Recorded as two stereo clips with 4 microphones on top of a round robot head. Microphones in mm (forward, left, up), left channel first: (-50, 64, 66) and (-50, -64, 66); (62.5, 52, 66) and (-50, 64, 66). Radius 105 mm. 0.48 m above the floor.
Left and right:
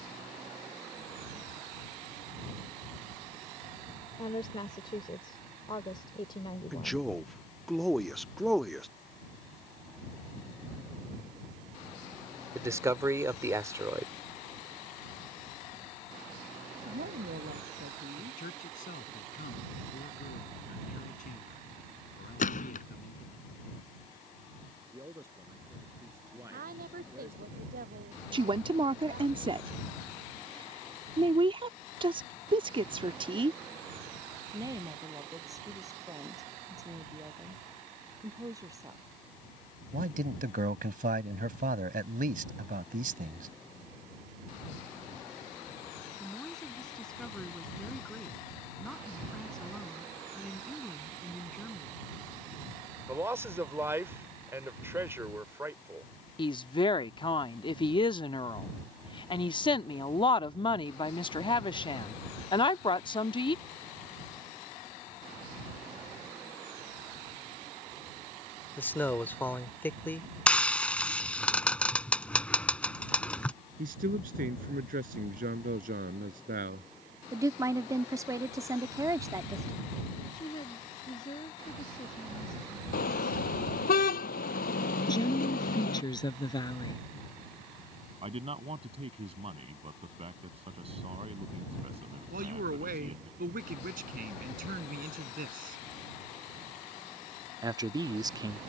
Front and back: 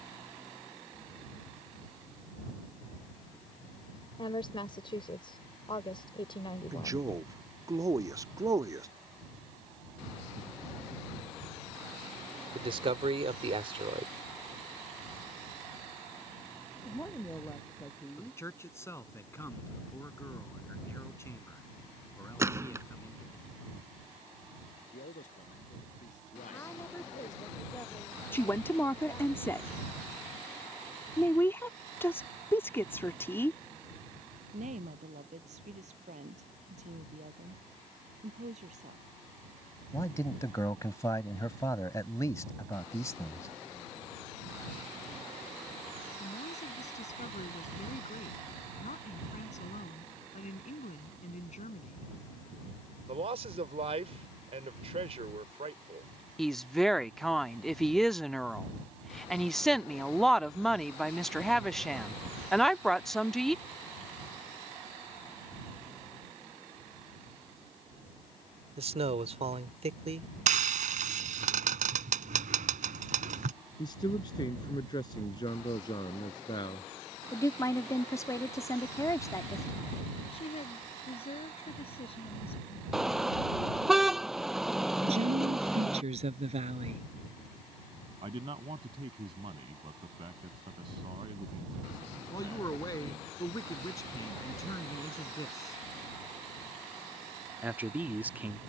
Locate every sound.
4.2 s a woman speaking: 35° left
6.7 s a man speaking: 175° left
12.6 s a man speaking: 155° right
16.9 s a woman speaking: 85° right
18.2 s a man speaking: 60° left
22.4 s a gunshot: 110° left
24.9 s a man speaking: 15° right
26.5 s a woman speaking: 80° right
28.3 s a woman speaking: 70° right
34.5 s a woman speaking: 155° right
39.9 s a man speaking: 75° right
46.2 s a woman speaking: 5° left
53.1 s a man speaking: 160° right
56.4 s a woman speaking: 80° left
68.8 s a man speaking: 165° left
70.5 s frying: 170° left
73.8 s a man speaking: 70° right
77.3 s a woman speaking: 45° right
80.3 s a woman speaking: 25° left
82.9 s a car horn: 85° left
85.0 s a woman speaking: 145° left
88.2 s a man speaking: 130° right
92.3 s a man speaking: 75° right
97.6 s a man speaking: 120° right